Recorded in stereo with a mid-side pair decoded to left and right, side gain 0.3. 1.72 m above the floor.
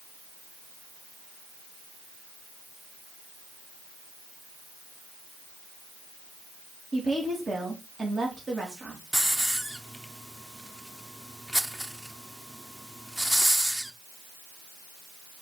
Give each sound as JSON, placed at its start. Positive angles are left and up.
{"t": 6.9, "sound": "a woman speaking", "azimuth_deg": -45, "distance_m": 3.5}
{"t": 9.1, "sound": "a hiss", "azimuth_deg": -10, "distance_m": 1.0}